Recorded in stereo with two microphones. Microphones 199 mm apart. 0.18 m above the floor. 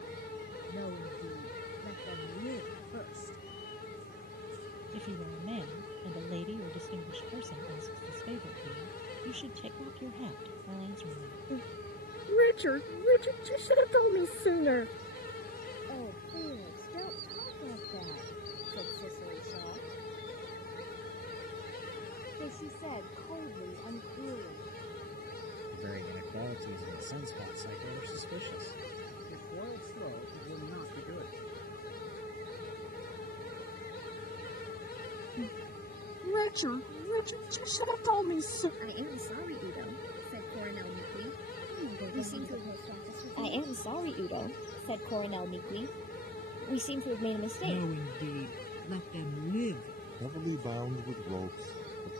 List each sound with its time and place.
0.7 s a woman speaking: 65° left (ahead or behind)
4.9 s a woman speaking: 35° right (ahead or behind)
11.5 s a woman speaking: 65° left (ahead or behind)
15.9 s a woman speaking: 45° left (ahead or behind)
22.4 s a woman speaking: 30° left (ahead or behind)
25.7 s a man speaking: 70° right (ahead or behind)
29.3 s a man speaking: 80° left
35.4 s a woman speaking: 20° left (ahead or behind)
38.8 s a woman speaking: 50° right (ahead or behind)
41.7 s a woman speaking: 70° right (ahead or behind)
43.4 s a woman speaking: 30° left (ahead or behind)
47.6 s a woman speaking: 45° left (ahead or behind)
50.2 s a man speaking: 20° right (ahead or behind)